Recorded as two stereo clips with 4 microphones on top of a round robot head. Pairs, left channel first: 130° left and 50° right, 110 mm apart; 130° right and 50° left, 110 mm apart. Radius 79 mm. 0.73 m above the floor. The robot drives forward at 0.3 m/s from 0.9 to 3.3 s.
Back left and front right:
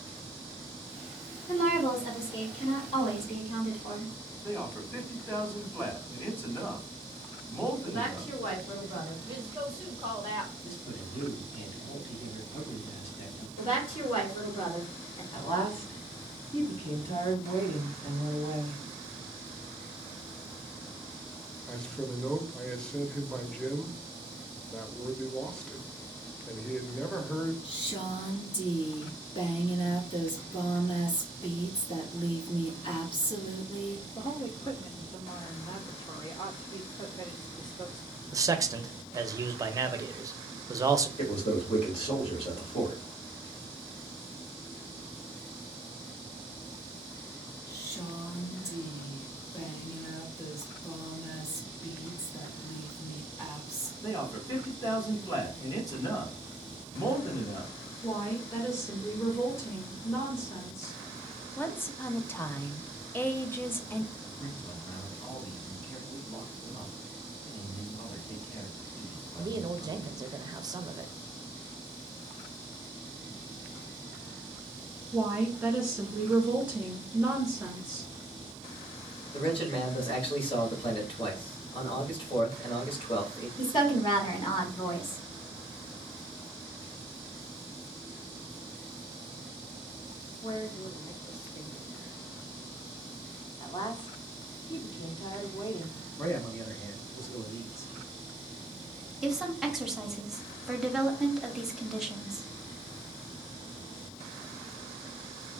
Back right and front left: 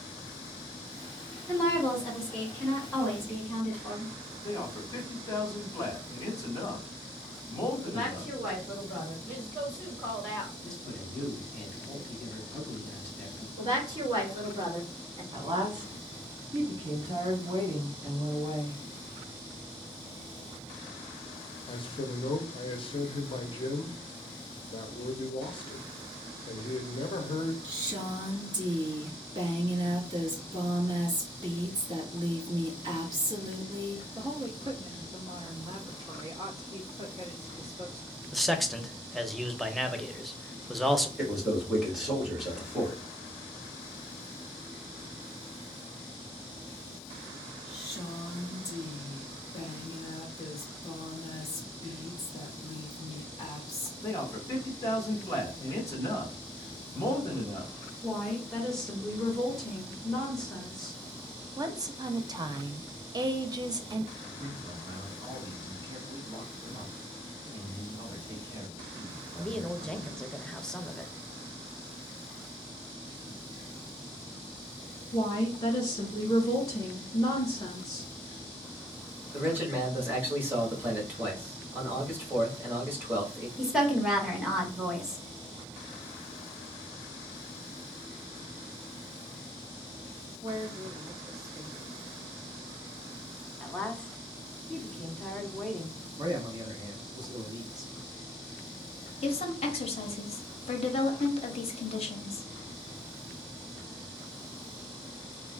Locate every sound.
1.5 s a woman speaking: 150° left, 1.4 m; by 4.1 s 155° left, 1.8 m
4.4 s a man speaking: 170° right, 1.4 m
7.8 s a woman speaking: 135° left, 1.9 m
9.2 s a woman speaking: 160° left, 1.9 m
10.6 s a man speaking: 150° left, 1.5 m
13.6 s a woman speaking: 100° left, 2.5 m
15.3 s a woman speaking: 100° left, 1.6 m
21.7 s a man speaking: 150° right, 0.7 m
27.6 s a woman speaking: 95° left, 1.9 m
34.1 s a woman speaking: 90° left, 1.6 m
38.3 s a man speaking: 40° right, 0.5 m
41.2 s a man speaking: 140° left, 1.5 m
47.7 s a woman speaking: 170° right, 1.3 m
54.0 s a man speaking: 175° left, 1.2 m
58.0 s a woman speaking: 150° left, 1.1 m
61.6 s a woman speaking: 70° left, 0.5 m
64.3 s a man speaking: 100° left, 1.8 m
69.4 s a woman speaking: 50° right, 0.5 m
75.1 s a woman speaking: 120° right, 1.2 m
79.3 s a man speaking: 115° left, 1.2 m
83.6 s a woman speaking: 135° left, 1.0 m
90.4 s a woman speaking: 110° left, 1.3 m
93.6 s a woman speaking: 155° left, 0.7 m
96.2 s a man speaking: 75° left, 0.9 m
99.2 s a woman speaking: 135° right, 0.7 m